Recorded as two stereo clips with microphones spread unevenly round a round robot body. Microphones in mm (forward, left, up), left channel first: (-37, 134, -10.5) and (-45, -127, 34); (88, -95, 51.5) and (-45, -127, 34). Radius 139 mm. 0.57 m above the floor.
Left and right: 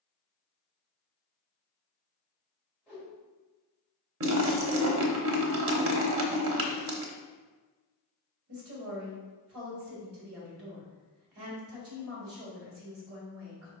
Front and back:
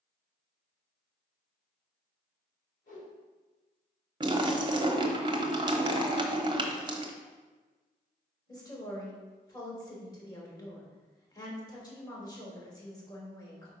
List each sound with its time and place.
2.9 s a whoosh: straight ahead, 2.5 m
4.2 s a splash: 125° right, 1.2 m
8.5 s a woman speaking: 50° right, 3 m